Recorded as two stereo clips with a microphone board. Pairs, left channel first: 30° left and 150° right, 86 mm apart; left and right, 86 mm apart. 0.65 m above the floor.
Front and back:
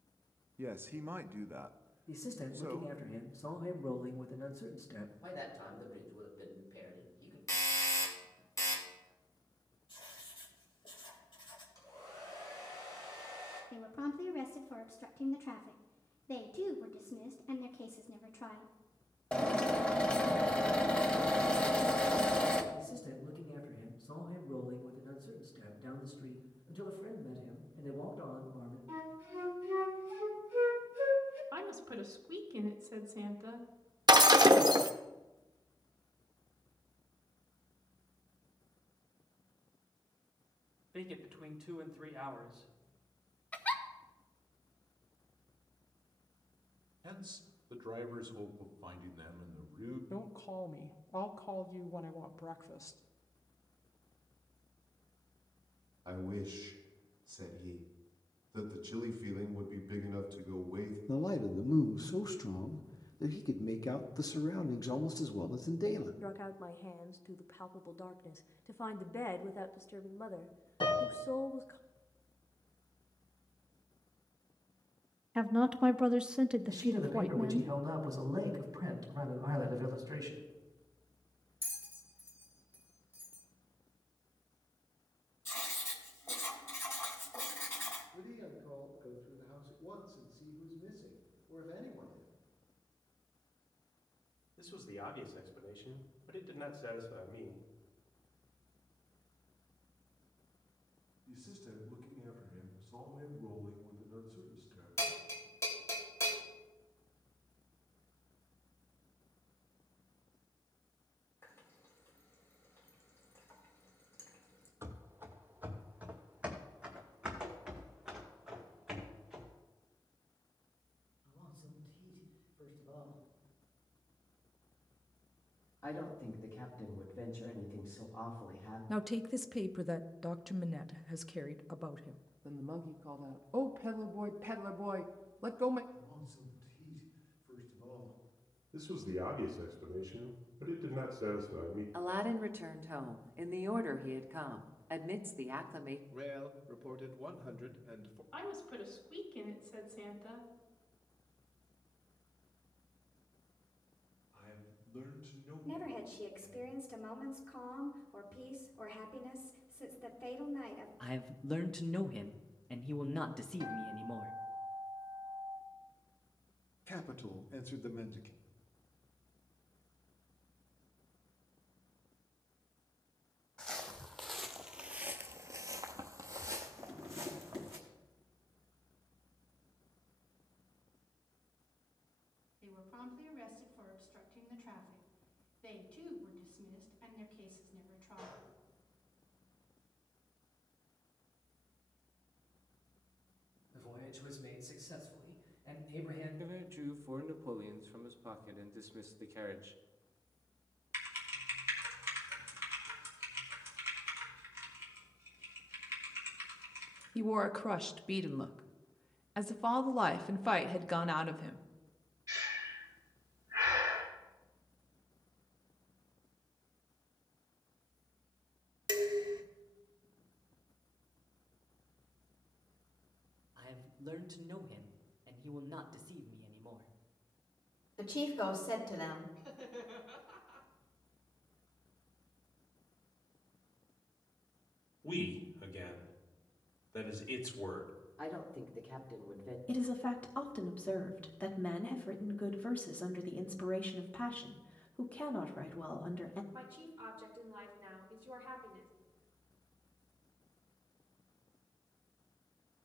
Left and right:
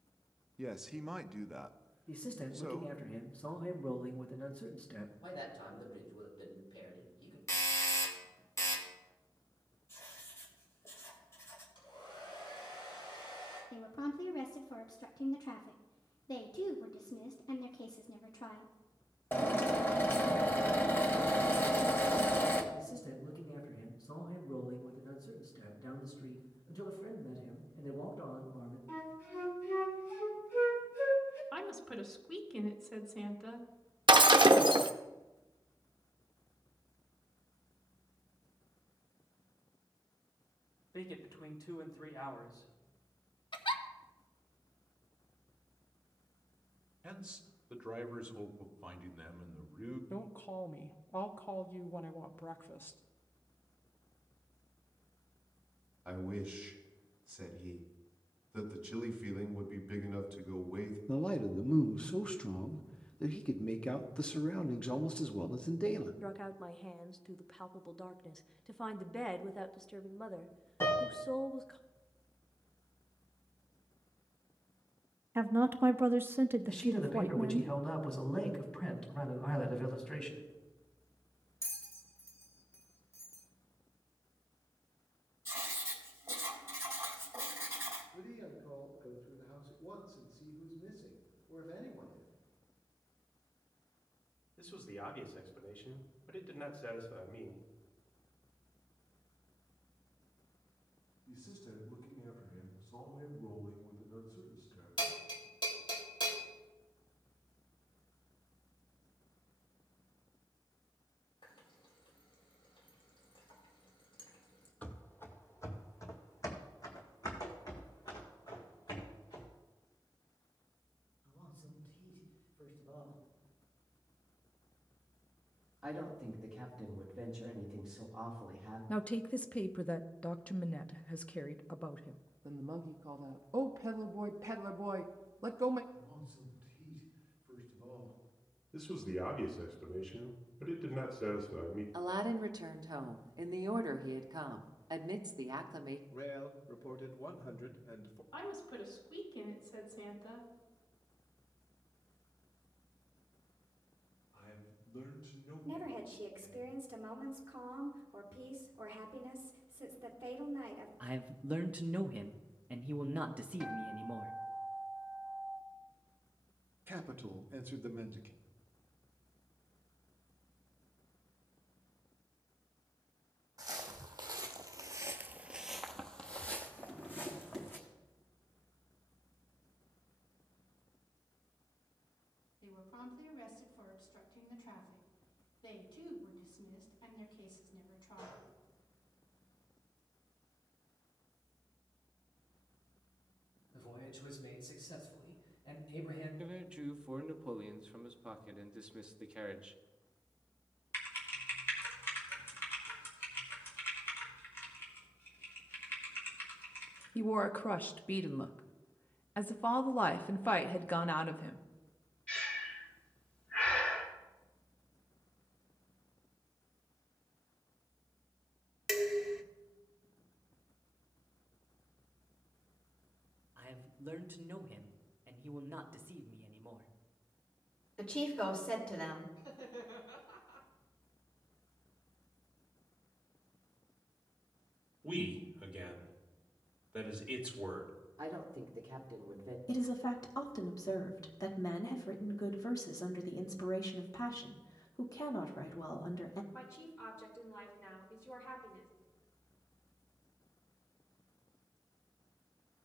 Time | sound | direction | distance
0.6 | a man speaking | 170° right | 0.5 m
2.1 | a man speaking | 30° left | 1.1 m
5.2 | a man speaking | 80° left | 4.5 m
7.5 | a doorbell | 60° left | 1.6 m
9.9 | writing | 35° left | 2.5 m
11.8 | a hair dryer | 75° left | 6 m
13.7 | a woman speaking | 80° left | 0.8 m
19.3 | a drill | 90° left | 1.2 m
22.7 | a man speaking | 50° left | 6 m
28.9 | a flute | 150° left | 4.5 m
31.5 | a woman speaking | 175° left | 1.7 m
34.1 | breaking glass | 115° right | 0.7 m
40.9 | a man speaking | 130° left | 2 m
43.5 | a giggle | 105° left | 0.8 m
47.0 | a man speaking | 165° right | 1.4 m
50.1 | a woman speaking | 45° left | 0.8 m
56.0 | a man speaking | 175° right | 1.9 m
61.1 | a man speaking | 15° left | 0.9 m
66.2 | a woman speaking | 10° left | 0.6 m
70.8 | a piano | 30° left | 4 m
75.3 | a woman speaking | 85° right | 0.5 m
76.7 | a man speaking | 165° left | 4.5 m
81.6 | a bell | 145° left | 1.8 m
85.5 | writing | 30° right | 2.5 m
88.1 | a man speaking | 45° left | 3 m
94.6 | a man speaking | 20° left | 2 m
101.3 | a man speaking | 120° left | 4.5 m
105.0 | a bell | 85° left | 3 m
111.4 | a running tap | 90° left | 2 m
114.8 | running footsteps | 160° left | 1.0 m
121.2 | a man speaking | 25° left | 4.5 m
125.8 | a woman speaking | 10° right | 1.8 m
128.9 | a woman speaking | 125° left | 0.5 m
132.4 | a woman speaking | 105° right | 0.6 m
135.9 | a man speaking | 20° right | 3.5 m
138.7 | a man speaking | straight behind | 3 m
141.9 | a woman speaking | 90° right | 0.8 m
146.1 | a man speaking | 130° left | 1.4 m
148.3 | a woman speaking | 110° left | 4 m
154.3 | a man speaking | 95° left | 2.0 m
155.7 | a woman speaking | 30° right | 1.8 m
161.0 | a man speaking | 45° right | 0.6 m
163.6 | a guitar | 175° right | 1.8 m
166.9 | a man speaking | 30° right | 1.0 m
173.6 | footsteps | 50° right | 1.7 m
176.8 | tapping | straight ahead | 3 m
182.6 | a woman speaking | 105° left | 5 m
188.2 | a gunshot | 110° left | 5 m
193.7 | a man speaking | 75° left | 5.5 m
196.4 | a man speaking | 160° right | 0.8 m
200.9 | typing on a keyboard | 150° left | 3 m
207.2 | a woman speaking | 105° left | 0.6 m
212.3 | breathing | 165° left | 1.9 m
218.9 | dishes clattering | 175° right | 1.1 m
223.6 | a man speaking | 145° right | 1.1 m
228.0 | a woman speaking | 15° left | 2.5 m
229.4 | laughter | 120° left | 5.5 m
235.0 | a man speaking | 15° right | 2.0 m
238.2 | a woman speaking | 40° right | 1.4 m
239.7 | a woman speaking | 95° left | 1.3 m
246.5 | a woman speaking | 145° left | 4.5 m